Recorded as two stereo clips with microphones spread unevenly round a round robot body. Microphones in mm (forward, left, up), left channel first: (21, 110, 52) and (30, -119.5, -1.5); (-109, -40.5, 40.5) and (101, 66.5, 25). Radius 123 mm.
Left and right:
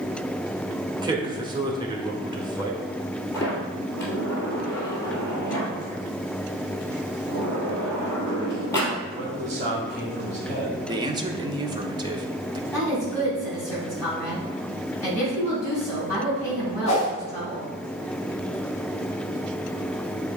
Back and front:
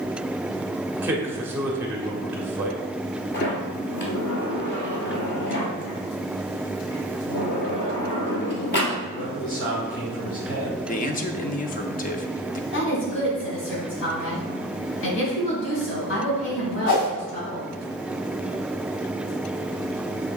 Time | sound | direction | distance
0.9 | a man speaking | 45° right | 1.4 m
3.3 | a sliding door | 165° left | 1.8 m
9.1 | a man speaking | 110° right | 1.7 m
10.9 | a man speaking | 120° right | 0.8 m
12.7 | a woman speaking | 175° left | 3 m
16.9 | a whoosh | 155° left | 2 m